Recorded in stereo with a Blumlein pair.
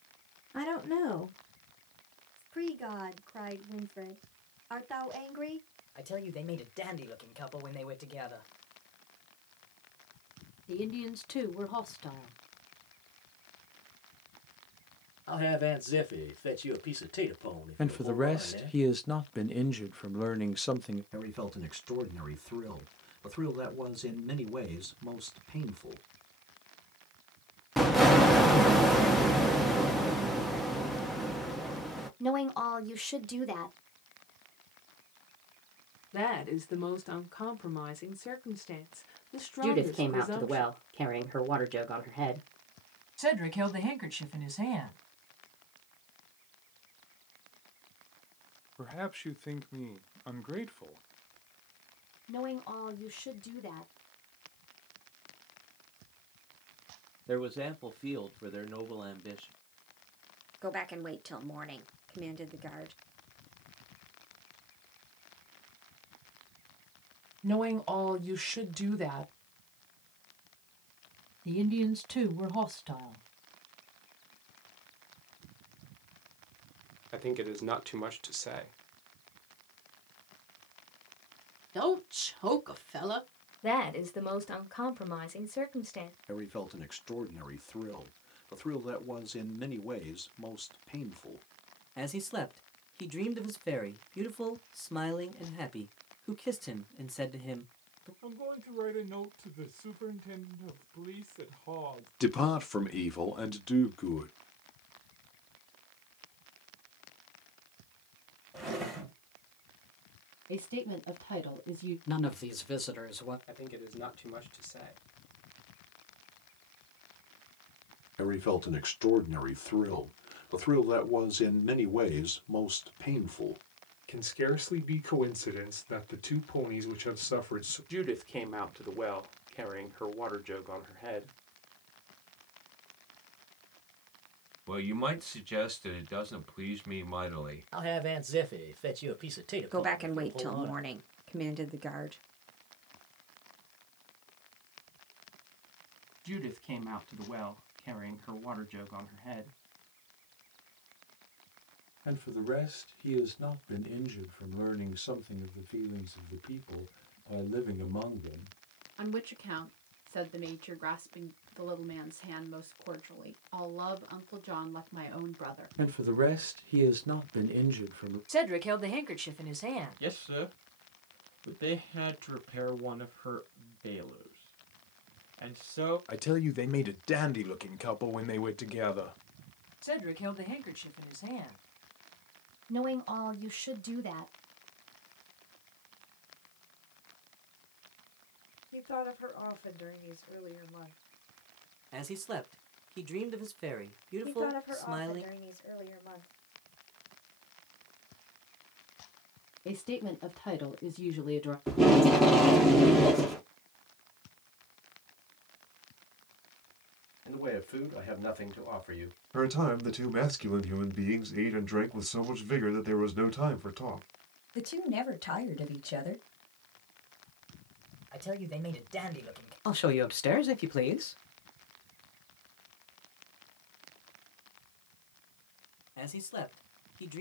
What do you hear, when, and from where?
0.5 s a woman speaking: straight ahead, 0.6 m; by 2.4 s 80° left, 1.4 m
2.5 s a woman speaking: 20° right, 1.1 m
6.0 s a man speaking: 35° left, 0.9 m
10.7 s a woman speaking: 40° left, 0.7 m
15.3 s a man speaking: 60° left, 0.8 m
17.8 s a man speaking: 10° left, 0.6 m
21.1 s a man speaking: 15° right, 1.2 m
27.8 s an explosion: straight ahead, 0.6 m
32.2 s a woman speaking: 15° left, 0.9 m
36.1 s a woman speaking: 35° left, 0.8 m
39.6 s a woman speaking: 20° right, 0.8 m
43.2 s a woman speaking: 5° right, 1.3 m
48.8 s a man speaking: 5° left, 0.5 m
52.3 s a woman speaking: 45° left, 0.6 m
57.3 s a man speaking: 10° right, 0.6 m
60.6 s a woman speaking: 10° right, 0.7 m
67.4 s a woman speaking: 10° right, 1.2 m
71.5 s a woman speaking: 5° right, 1.3 m
77.1 s a man speaking: 25° right, 0.8 m
81.8 s a woman speaking: 25° right, 1.1 m
83.6 s a woman speaking: 30° left, 1.0 m
86.3 s a man speaking: 10° left, 0.7 m
92.0 s a man speaking: 5° left, 0.7 m
98.2 s a man speaking: 50° right, 0.7 m
102.2 s a man speaking: 20° left, 0.8 m
108.5 s a drawer: 10° right, 1.2 m
110.5 s a woman speaking: 70° right, 0.9 m
112.1 s a man speaking: 20° left, 0.9 m
113.5 s a man speaking: 45° left, 1.0 m
118.2 s a man speaking: 60° left, 0.8 m
124.1 s a man speaking: 60° left, 1.0 m
127.9 s a woman speaking: straight ahead, 1.0 m
134.7 s a man speaking: 15° right, 1.3 m
137.7 s a man speaking: 40° right, 0.8 m
139.7 s a woman speaking: 10° right, 0.6 m
146.2 s a woman speaking: 5° right, 1.4 m
152.1 s a man speaking: 65° left, 1.2 m
159.0 s a woman speaking: 60° right, 0.8 m
165.8 s a man speaking: 70° right, 0.5 m
168.3 s a woman speaking: 20° right, 1.0 m
170.0 s a man speaking: 65° right, 0.9 m
176.1 s a man speaking: 35° left, 0.5 m
179.8 s a woman speaking: 60° left, 1.2 m
182.7 s a woman speaking: 60° right, 0.8 m
188.7 s a woman speaking: 70° left, 0.7 m
191.9 s a man speaking: 30° right, 0.7 m
194.2 s a woman speaking: 65° left, 0.7 m
199.7 s a woman speaking: 30° left, 0.7 m
201.7 s tape being pulled: 5° right, 0.8 m
207.2 s a man speaking: 65° left, 1.2 m
209.3 s a man speaking: 5° right, 1.3 m
214.6 s a woman speaking: 45° left, 1.1 m
218.1 s a man speaking: 5° right, 1.2 m
219.7 s a man speaking: 50° left, 0.6 m
226.0 s a man speaking: 65° left, 0.6 m